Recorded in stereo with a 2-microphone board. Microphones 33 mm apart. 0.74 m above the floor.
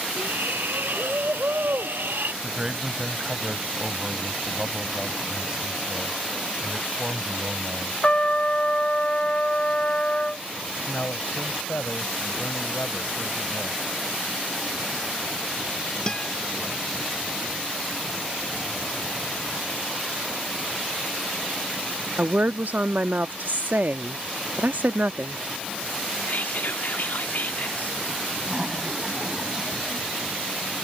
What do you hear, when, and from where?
0.2 s a splash: 80° right
2.4 s a man speaking: 20° right (ahead or behind)
8.0 s a trumpet: 45° left (ahead or behind)
10.8 s a man speaking: 80° left
16.1 s a guitar: 25° left (ahead or behind)
22.2 s a woman speaking: 60° right (ahead or behind)
26.3 s whispering: 65° left (ahead or behind)
28.5 s laughter: 25° right (ahead or behind)